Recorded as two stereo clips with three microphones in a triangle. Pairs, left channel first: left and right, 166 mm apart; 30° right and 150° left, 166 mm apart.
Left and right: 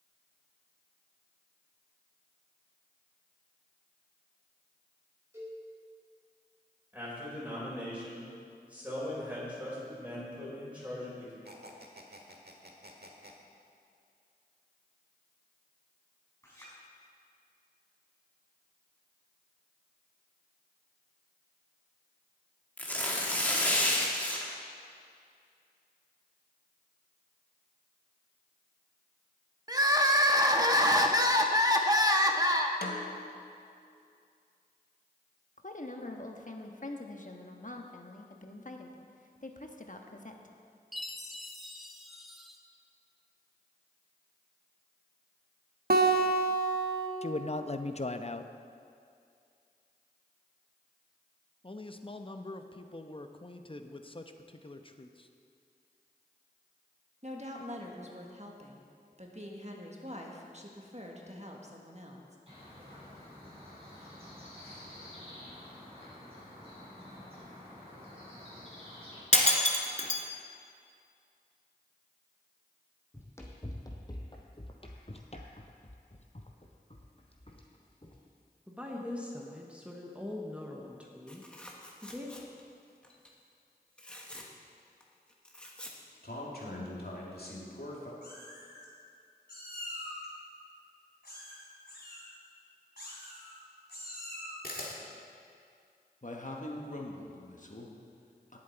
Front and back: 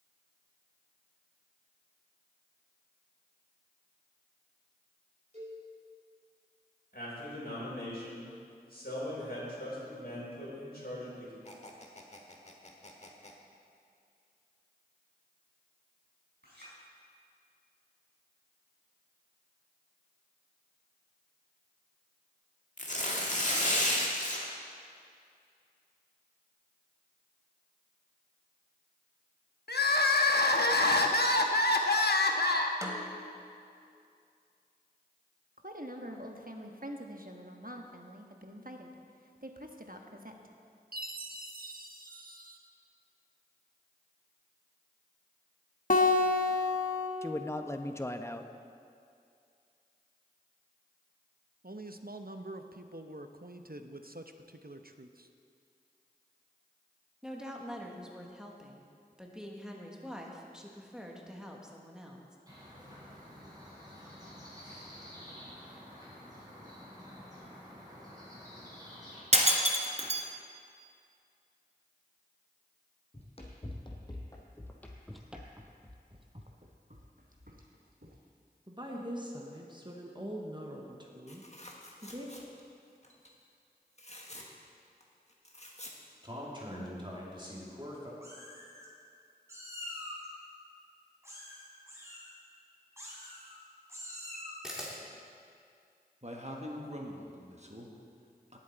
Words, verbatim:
After the nomination, Selwyn had trusted men put in charge immediately. Quite a number of old family friends of the Gillenormand family had been invited. They pressed about Cosette. She would not let me join out. Only a small number of people were acquainted with such particular truths. No doubt Leonard was worth helping, but being Henry's wife, she preferred to help someone else. By his side stood an old gnarled tree. David. Tom turned in time to see the poor couple. By having grumbled a little,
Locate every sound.
5.3 s a cowbell: 165° right, 5 m
6.9 s a man speaking: 10° right, 4.5 m
11.4 s a squeak: 80° right, 1.2 m
16.4 s a clink: 160° left, 5 m
22.8 s tearing paper: 10° left, 1.7 m
29.7 s crying: 20° right, 0.9 m
32.8 s a snare drum: 80° left, 1.2 m
35.6 s a woman speaking: 125° left, 1.0 m
40.9 s a chime: straight behind, 1.0 m
45.9 s a guitar: 70° right, 0.9 m
47.2 s a man speaking: 40° left, 0.6 m
51.6 s a man speaking: 140° left, 0.6 m
57.2 s a woman speaking: 125° right, 1.4 m
62.5 s a bird: 145° right, 5 m
69.3 s breaking glass: 120° left, 1.3 m
73.1 s running footsteps: 15° left, 2 m; by 78.2 s 145° left, 2 m
78.7 s a woman speaking: 170° right, 1.0 m
81.3 s tearing paper: 5° left, 1.3 m
86.2 s a man speaking: 90° left, 2.5 m
88.2 s a cat meowing: 75° left, 3 m
94.6 s a camera shutter: 65° left, 2.5 m
96.2 s a man speaking: 115° left, 1.4 m